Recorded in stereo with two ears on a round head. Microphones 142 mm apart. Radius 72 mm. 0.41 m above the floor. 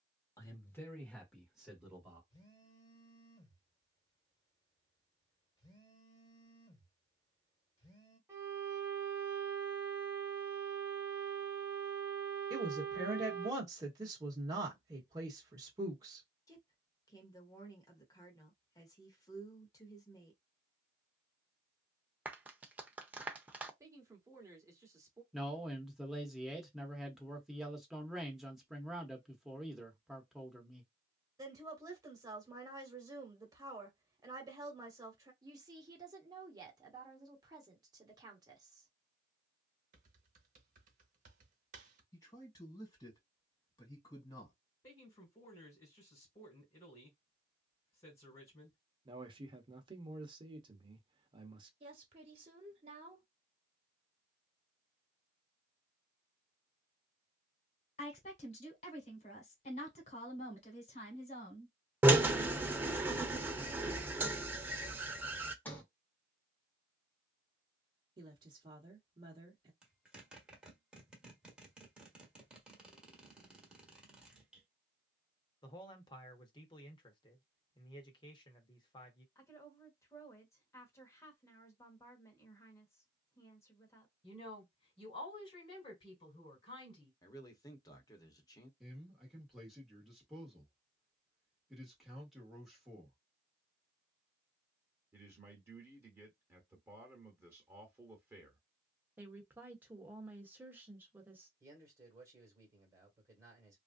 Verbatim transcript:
I am very happy, said Little Bob. It was apparent at once that this was not a place for spooks. Chip, came the warning of the cardinal as he flew to his mate. Taking from foreigners is just a sport. No, and the Lazy Eight never had to work the Yellowstone Range on spring roundup before either, Park told her me. Then to uplift themselves mine eyes resumed the power, and I beheld myself tra- You see, he doesn't know yet about our little present to the Countess. He tried to lift it, but he could not. Begging from foreigners is just a sport in Italy, said Sir Richmond. Now, if you have nothing more to say to me, I must... Yes, pretty soon, now? I expect him to do everything for us, and not to call a moment of his time his own. He left his father, mother, and... The whole empire was deeply interested in the education of these five youths. I could overthrow it after half an hour's bombardment, Your Highness, he answered without... You know, you always remember people who are kind to you. I really think, Doctor, there's a chance... Him I can place at your disposal. It is Count de Rochefort. It is my duty to get at the bottom of this awful affair. They replied to all my assertions with a... He understood what she was weeping about, but could not in his...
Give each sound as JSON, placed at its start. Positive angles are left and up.
{"t": 0.4, "sound": "a man speaking", "side_deg": 20, "distance_m": 1.3}
{"t": 2.3, "sound": "a phone buzzing", "side_deg": 20, "distance_m": 1.9}
{"t": 8.3, "sound": "a violin", "side_deg": -15, "distance_m": 1.2}
{"t": 12.5, "sound": "a woman speaking", "side_deg": -25, "distance_m": 1.1}
{"t": 16.5, "sound": "a woman speaking", "side_deg": 25, "distance_m": 1.2}
{"t": 22.2, "sound": "a clap", "side_deg": -10, "distance_m": 0.6}
{"t": 23.8, "sound": "a man speaking", "side_deg": -20, "distance_m": 1.0}
{"t": 25.3, "sound": "a man speaking", "side_deg": -5, "distance_m": 0.8}
{"t": 31.4, "sound": "a woman speaking", "side_deg": -25, "distance_m": 1.4}
{"t": 35.4, "sound": "a woman speaking", "side_deg": -25, "distance_m": 1.2}
{"t": 39.9, "sound": "typing on a keyboard", "side_deg": -50, "distance_m": 1.0}
{"t": 42.1, "sound": "a man speaking", "side_deg": 25, "distance_m": 2.0}
{"t": 44.8, "sound": "a man speaking", "side_deg": 20, "distance_m": 1.9}
{"t": 49.0, "sound": "a man speaking", "side_deg": -30, "distance_m": 0.8}
{"t": 51.8, "sound": "a woman speaking", "side_deg": -40, "distance_m": 1.2}
{"t": 58.0, "sound": "a woman speaking", "side_deg": 45, "distance_m": 1.7}
{"t": 62.0, "sound": "a drill", "side_deg": -10, "distance_m": 0.6}
{"t": 65.7, "sound": "a sliding door", "side_deg": 10, "distance_m": 1.5}
{"t": 68.2, "sound": "a woman speaking", "side_deg": -30, "distance_m": 0.9}
{"t": 69.8, "sound": "a zipper", "side_deg": -5, "distance_m": 1.2}
{"t": 75.6, "sound": "a man speaking", "side_deg": 30, "distance_m": 0.9}
{"t": 79.3, "sound": "a woman speaking", "side_deg": 20, "distance_m": 1.1}
{"t": 84.2, "sound": "a woman speaking", "side_deg": 30, "distance_m": 1.9}
{"t": 87.2, "sound": "a man speaking", "side_deg": 25, "distance_m": 0.9}
{"t": 88.8, "sound": "a man speaking", "side_deg": 0, "distance_m": 1.4}
{"t": 95.1, "sound": "a man speaking", "side_deg": -15, "distance_m": 1.0}
{"t": 99.2, "sound": "a woman speaking", "side_deg": -10, "distance_m": 0.8}
{"t": 101.6, "sound": "a man speaking", "side_deg": -20, "distance_m": 1.8}